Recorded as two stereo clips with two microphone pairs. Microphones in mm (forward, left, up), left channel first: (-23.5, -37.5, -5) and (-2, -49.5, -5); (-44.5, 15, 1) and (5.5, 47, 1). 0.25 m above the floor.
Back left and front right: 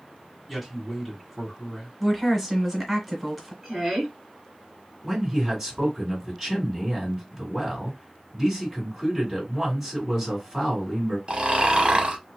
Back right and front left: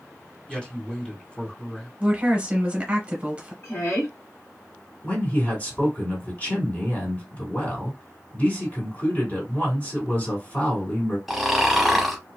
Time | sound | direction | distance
0.5 | a man speaking | 90° right | 1.7 m
2.0 | a woman speaking | 45° left | 1.2 m
3.6 | a woman speaking | 120° right | 1.2 m
5.0 | a man speaking | 90° right | 2 m
11.3 | snoring | 50° right | 0.7 m